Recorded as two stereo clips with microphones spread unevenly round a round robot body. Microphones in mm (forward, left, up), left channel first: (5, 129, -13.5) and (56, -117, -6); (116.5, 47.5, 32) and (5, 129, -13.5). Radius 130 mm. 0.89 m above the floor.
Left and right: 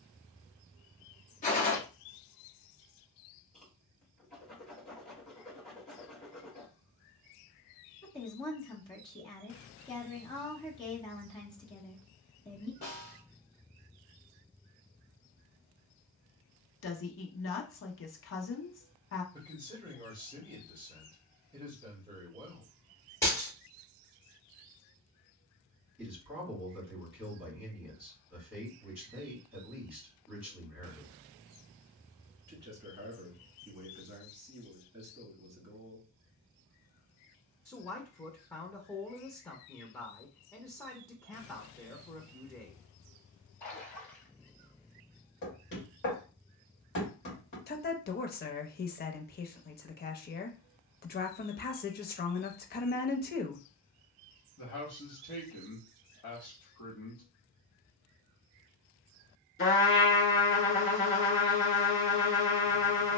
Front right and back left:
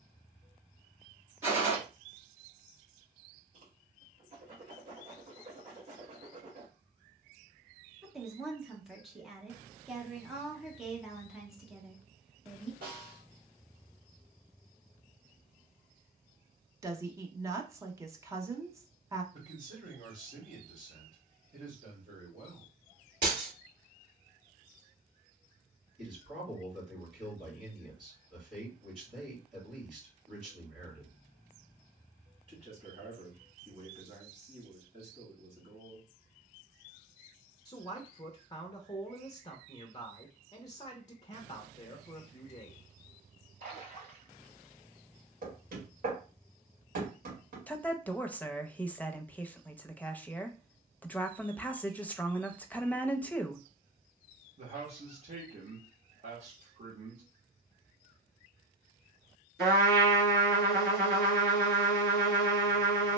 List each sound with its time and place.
1.4 s a gunshot: 135° left, 1.1 m
3.5 s a whoosh: 170° right, 1.5 m
8.0 s a woman speaking: 140° left, 0.6 m
12.8 s a snare drum: 160° left, 1.5 m
16.8 s a woman speaking: 100° left, 0.6 m
19.3 s a man speaking: 150° right, 1.9 m
23.2 s breaking glass: straight behind, 1.6 m
26.0 s a man speaking: 165° right, 1.9 m
32.5 s a man speaking: 155° right, 1.7 m
37.6 s a man speaking: 35° left, 0.6 m
43.6 s a splash: 175° right, 1.9 m
45.4 s knocking: 155° left, 1.4 m
47.7 s a woman speaking: 50° left, 0.7 m
54.6 s a man speaking: 135° left, 1.1 m
59.6 s a trumpet: 155° left, 2 m